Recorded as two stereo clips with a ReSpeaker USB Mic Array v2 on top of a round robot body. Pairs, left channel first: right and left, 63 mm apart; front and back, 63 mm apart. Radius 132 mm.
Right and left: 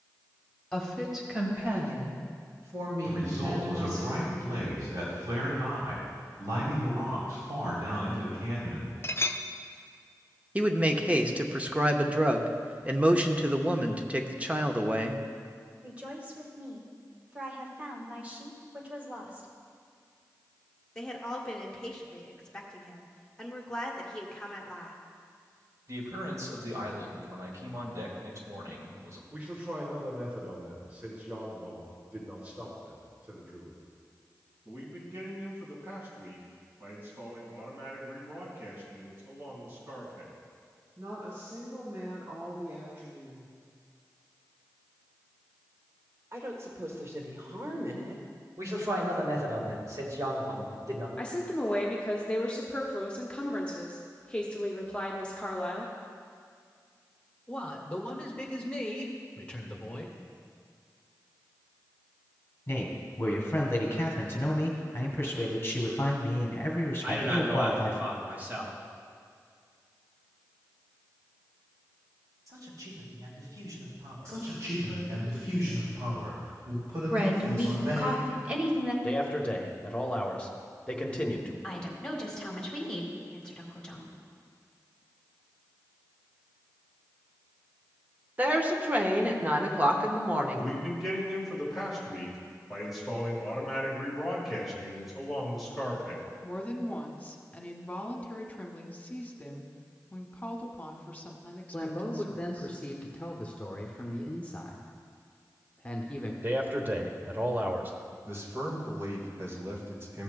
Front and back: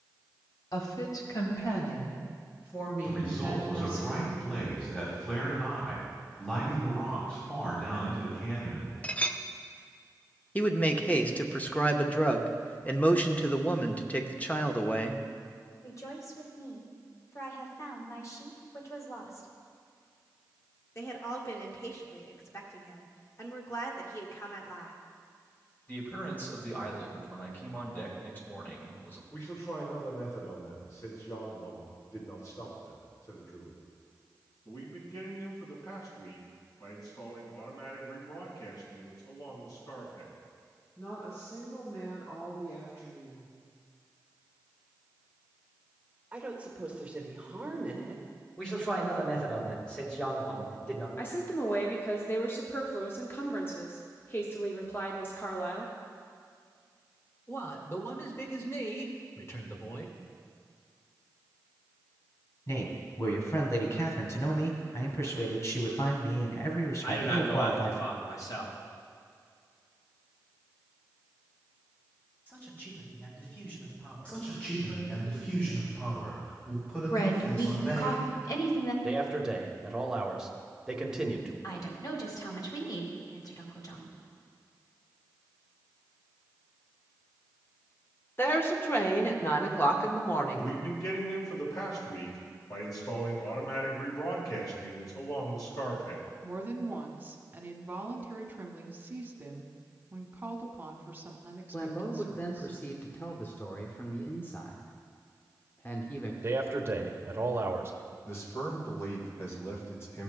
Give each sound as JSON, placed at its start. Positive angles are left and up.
{"t": 0.7, "sound": "a woman speaking", "azimuth_deg": -15, "distance_m": 1.9}
{"t": 3.0, "sound": "a man speaking", "azimuth_deg": 75, "distance_m": 2.5}
{"t": 9.0, "sound": "a clink", "azimuth_deg": -60, "distance_m": 0.7}
{"t": 10.6, "sound": "a man speaking", "azimuth_deg": 40, "distance_m": 0.9}
{"t": 15.8, "sound": "a woman speaking", "azimuth_deg": 25, "distance_m": 2.0}
{"t": 20.9, "sound": "a woman speaking", "azimuth_deg": -15, "distance_m": 1.7}
{"t": 25.9, "sound": "a man speaking", "azimuth_deg": 60, "distance_m": 2.5}
{"t": 29.3, "sound": "a man speaking", "azimuth_deg": 25, "distance_m": 2.0}
{"t": 34.6, "sound": "a man speaking", "azimuth_deg": 30, "distance_m": 3.5}
{"t": 41.0, "sound": "a woman speaking", "azimuth_deg": 40, "distance_m": 2.5}
{"t": 46.3, "sound": "a woman speaking", "azimuth_deg": 115, "distance_m": 1.5}
{"t": 48.6, "sound": "a man speaking", "azimuth_deg": 75, "distance_m": 2.5}
{"t": 51.2, "sound": "a woman speaking", "azimuth_deg": -30, "distance_m": 1.1}
{"t": 57.5, "sound": "a man speaking", "azimuth_deg": -25, "distance_m": 1.7}
{"t": 62.7, "sound": "a man speaking", "azimuth_deg": -40, "distance_m": 2.0}
{"t": 67.0, "sound": "a man speaking", "azimuth_deg": 30, "distance_m": 2.0}
{"t": 72.5, "sound": "a man speaking", "azimuth_deg": 65, "distance_m": 3.0}
{"t": 74.2, "sound": "a man speaking", "azimuth_deg": 70, "distance_m": 2.0}
{"t": 77.1, "sound": "a woman speaking", "azimuth_deg": 20, "distance_m": 1.7}
{"t": 79.0, "sound": "a man speaking", "azimuth_deg": -120, "distance_m": 1.3}
{"t": 81.6, "sound": "a woman speaking", "azimuth_deg": -15, "distance_m": 2.0}
{"t": 88.4, "sound": "a woman speaking", "azimuth_deg": 35, "distance_m": 1.2}
{"t": 90.5, "sound": "a man speaking", "azimuth_deg": 0, "distance_m": 1.9}
{"t": 96.4, "sound": "a woman speaking", "azimuth_deg": -140, "distance_m": 1.3}
{"t": 101.7, "sound": "a man speaking", "azimuth_deg": -35, "distance_m": 1.3}
{"t": 106.4, "sound": "a man speaking", "azimuth_deg": 140, "distance_m": 1.2}
{"t": 108.2, "sound": "a man speaking", "azimuth_deg": 45, "distance_m": 2.0}